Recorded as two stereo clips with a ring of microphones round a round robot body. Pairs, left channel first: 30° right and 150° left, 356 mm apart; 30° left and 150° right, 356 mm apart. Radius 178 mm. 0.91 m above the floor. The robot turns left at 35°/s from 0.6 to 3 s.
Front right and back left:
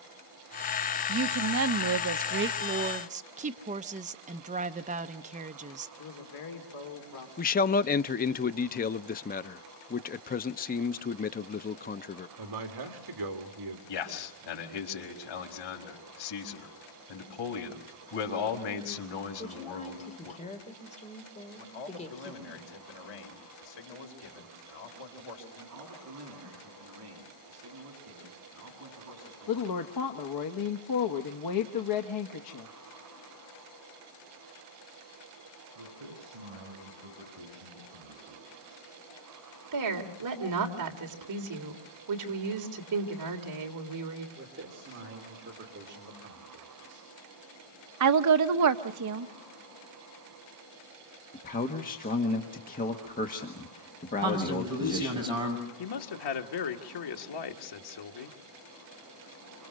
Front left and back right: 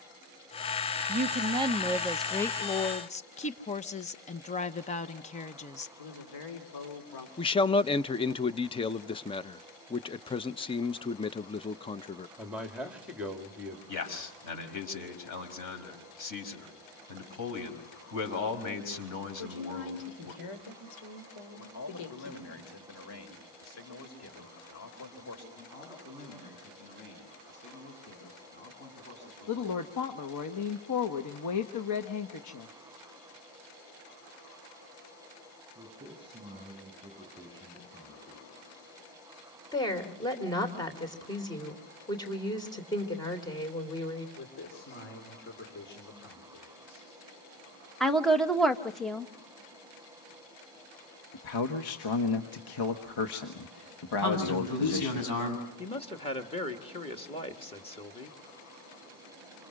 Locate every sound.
1.1 s a woman speaking: 160° left, 0.7 m; by 5.9 s 90° left, 0.7 m
6.0 s a man speaking: 5° left, 3 m
7.4 s a man speaking: 25° right, 0.5 m
12.4 s a man speaking: 125° left, 2.5 m
13.9 s a man speaking: 10° right, 4.5 m
19.4 s a woman speaking: 40° left, 3 m
21.6 s a man speaking: 20° right, 5 m
25.6 s a man speaking: 100° left, 7 m
29.5 s a woman speaking: 5° right, 1.3 m
35.8 s a man speaking: 135° left, 8.5 m
39.7 s a woman speaking: 110° left, 3 m
44.4 s a man speaking: 90° left, 3.5 m
48.0 s a woman speaking: 120° left, 1.1 m
51.3 s a man speaking: 35° left, 1.6 m
54.2 s a man speaking: 70° left, 7.5 m
55.8 s a man speaking: 45° right, 1.5 m